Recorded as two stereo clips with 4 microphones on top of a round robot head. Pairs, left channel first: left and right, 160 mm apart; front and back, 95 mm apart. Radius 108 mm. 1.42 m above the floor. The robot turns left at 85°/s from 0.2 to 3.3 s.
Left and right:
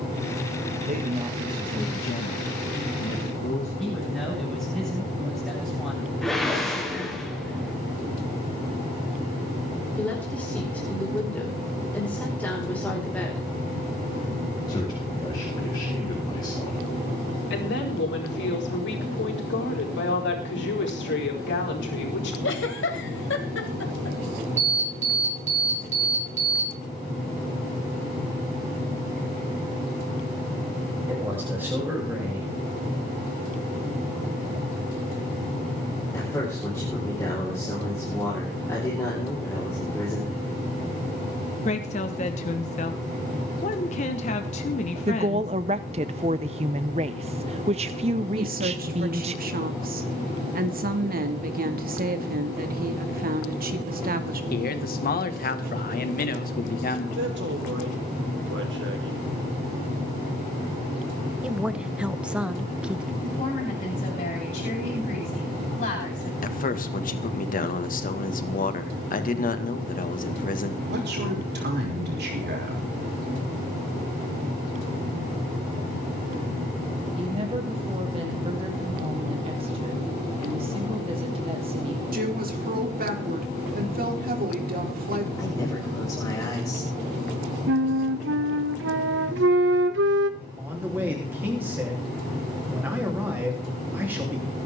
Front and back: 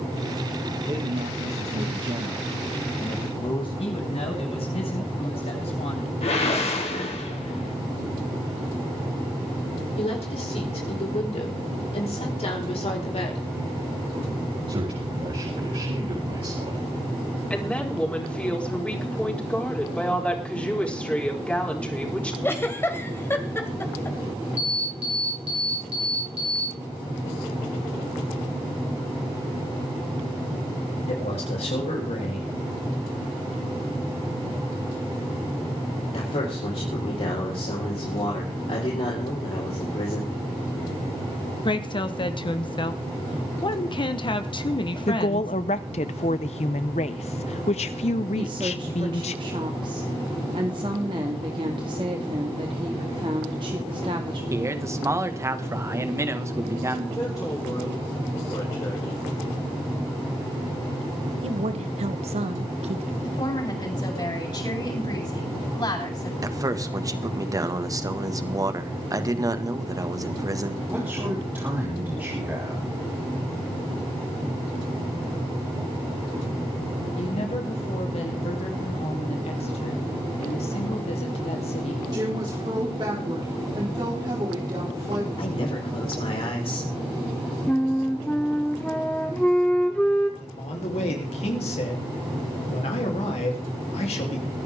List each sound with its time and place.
0.8 s a man speaking: 120° right, 2.5 m; by 3.7 s 35° left, 2.5 m
3.8 s a man speaking: straight ahead, 9.5 m
6.2 s a whoosh: straight ahead, 3 m
10.0 s a woman speaking: 10° left, 5 m
14.7 s a man speaking: 155° left, 3.5 m
17.5 s a woman speaking: 75° left, 5 m
22.4 s a giggle: 65° left, 2 m
24.6 s an alarm: 135° right, 10 m
31.1 s a man speaking: 10° right, 7.5 m
36.1 s a man speaking: 15° left, 4.5 m
41.6 s a woman speaking: 35° left, 1.2 m
45.1 s a woman speaking: 30° right, 0.5 m
48.4 s a woman speaking: 120° right, 2 m
54.5 s a man speaking: 120° left, 1.8 m
57.2 s a man speaking: 70° right, 3.5 m
61.4 s a woman speaking: 175° right, 1.4 m
63.2 s a woman speaking: 40° left, 9.5 m
66.4 s a man speaking: 125° left, 1.9 m
70.8 s a man speaking: 105° right, 5 m
77.2 s a woman speaking: 30° right, 3 m
82.1 s a woman speaking: 120° right, 4 m
85.4 s a man speaking: 20° left, 5.5 m
87.7 s a flute: 85° right, 1.0 m
90.4 s a man speaking: 10° right, 3 m